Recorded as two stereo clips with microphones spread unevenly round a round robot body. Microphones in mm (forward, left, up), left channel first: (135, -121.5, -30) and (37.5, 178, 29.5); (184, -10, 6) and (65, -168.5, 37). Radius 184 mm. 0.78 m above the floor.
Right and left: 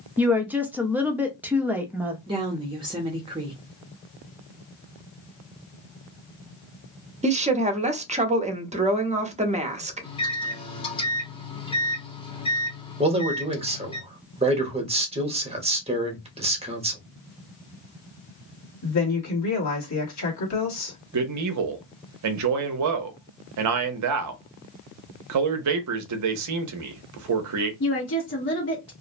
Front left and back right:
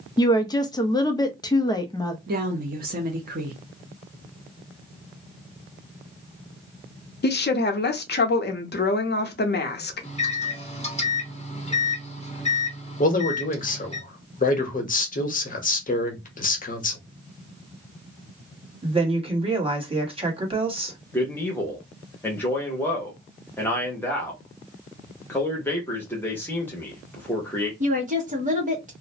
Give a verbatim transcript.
You are just a little bit too late, Mother. Down the Yosemite Creek. He should have less trouble in throwing off the mask. While they were doing so, Riderhood still sat staring disconsolate. Then you can realize the exchequer bills? Good and evil, and joy and woe, and I and thou. Colored vapors did they seem to me before creating. You are just a little bit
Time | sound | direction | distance
0.2 | a woman speaking | 10° left | 0.6 m
2.3 | a woman speaking | 170° right | 0.5 m
7.2 | a woman speaking | 35° left | 0.8 m
10.0 | a microwave | straight ahead | 0.9 m
13.0 | a man speaking | 30° left | 1.0 m
18.8 | a woman speaking | 60° right | 1.6 m
21.1 | a man speaking | 115° left | 0.6 m
27.8 | a woman speaking | 80° right | 1.3 m